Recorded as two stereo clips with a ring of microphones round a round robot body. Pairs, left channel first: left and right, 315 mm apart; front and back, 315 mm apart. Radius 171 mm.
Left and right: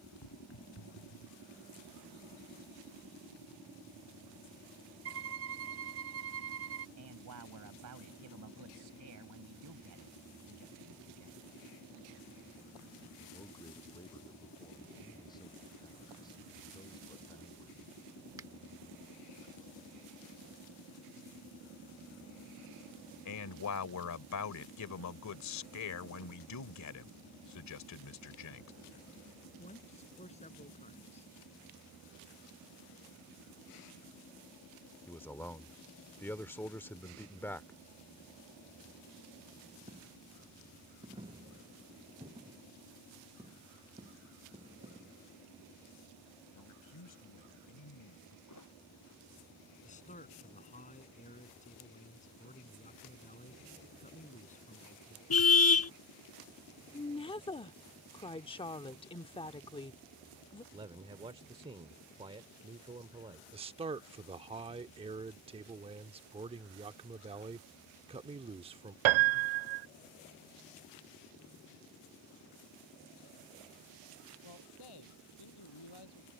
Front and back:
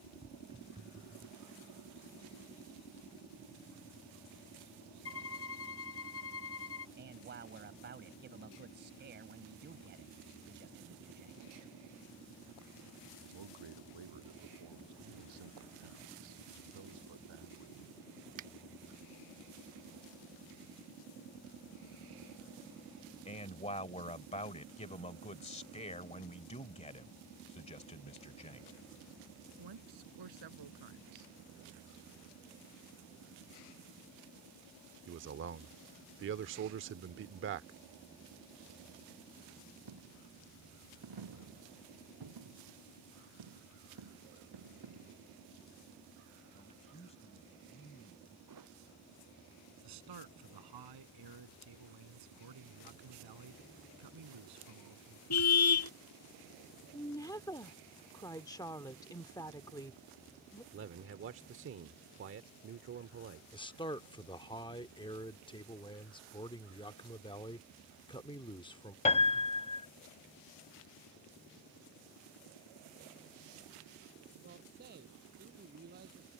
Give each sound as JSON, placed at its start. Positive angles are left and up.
{"t": 0.2, "sound": "footsteps", "azimuth_deg": 105}
{"t": 5.0, "sound": "a violin", "azimuth_deg": -45}
{"t": 7.0, "sound": "a man speaking", "azimuth_deg": -125}
{"t": 13.2, "sound": "a man speaking", "azimuth_deg": 170}
{"t": 18.4, "sound": "a finger snap", "azimuth_deg": -160}
{"t": 23.2, "sound": "a man speaking", "azimuth_deg": 70}
{"t": 29.6, "sound": "a woman speaking", "azimuth_deg": 160}
{"t": 35.1, "sound": "a man speaking", "azimuth_deg": 170}
{"t": 39.9, "sound": "a dropped coin", "azimuth_deg": -165}
{"t": 46.5, "sound": "a man speaking", "azimuth_deg": 70}
{"t": 48.5, "sound": "a thud", "azimuth_deg": 135}
{"t": 49.8, "sound": "a man speaking", "azimuth_deg": 160}
{"t": 55.3, "sound": "a car horn", "azimuth_deg": 45}
{"t": 56.9, "sound": "a woman speaking", "azimuth_deg": 55}
{"t": 60.7, "sound": "a man speaking", "azimuth_deg": -155}
{"t": 63.5, "sound": "a man speaking", "azimuth_deg": -50}
{"t": 69.0, "sound": "a piano", "azimuth_deg": -70}
{"t": 74.4, "sound": "a man speaking", "azimuth_deg": 115}